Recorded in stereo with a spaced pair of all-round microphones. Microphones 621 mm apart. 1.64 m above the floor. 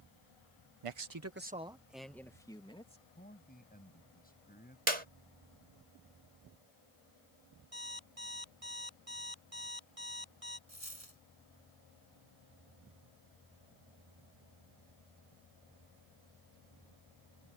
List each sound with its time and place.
0.8 s a man speaking: 65° right (ahead or behind); by 3.0 s 10° left (ahead or behind)
3.2 s a man speaking: 15° left (ahead or behind)
4.9 s a clap: 55° right (ahead or behind)
7.7 s an alarm clock: 60° right (ahead or behind)
10.7 s a dropped coin: 70° right (ahead or behind)